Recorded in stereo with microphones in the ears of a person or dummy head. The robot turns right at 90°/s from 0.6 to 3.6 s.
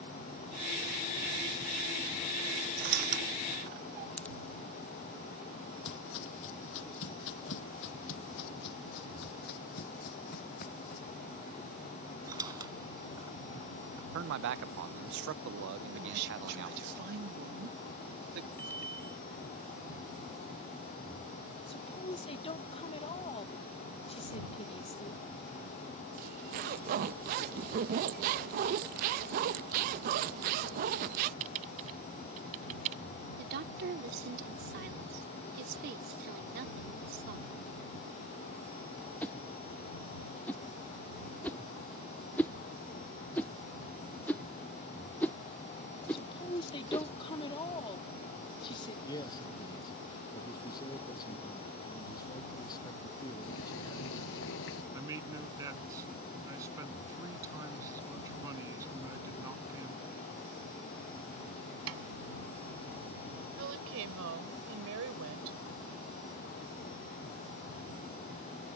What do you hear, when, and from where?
2.8 s a squeak: 45° right (ahead or behind); by 4.1 s 50° right (ahead or behind)
4.2 s a pop: 5° left (ahead or behind)
5.8 s footsteps: 60° left (ahead or behind); by 11.1 s 50° left (ahead or behind)
12.3 s a squeak: 20° right (ahead or behind)
14.1 s a man speaking: 65° right (ahead or behind)
15.9 s a woman speaking: 60° right (ahead or behind)
18.6 s a bicycle bell: 10° left (ahead or behind)
21.7 s a woman speaking: 30° left (ahead or behind)
26.2 s a zipper: 50° right (ahead or behind)
31.4 s typing on a keyboard: 45° right (ahead or behind)
33.4 s a woman speaking: 55° right (ahead or behind)
39.2 s a whoosh: 10° left (ahead or behind)
46.1 s a woman speaking: 30° left (ahead or behind)
49.0 s a man speaking: 25° left (ahead or behind)
53.4 s boiling: 75° left (ahead or behind)
54.9 s a man speaking: 20° right (ahead or behind)
61.9 s a snare drum: 85° right
63.6 s a woman speaking: 85° right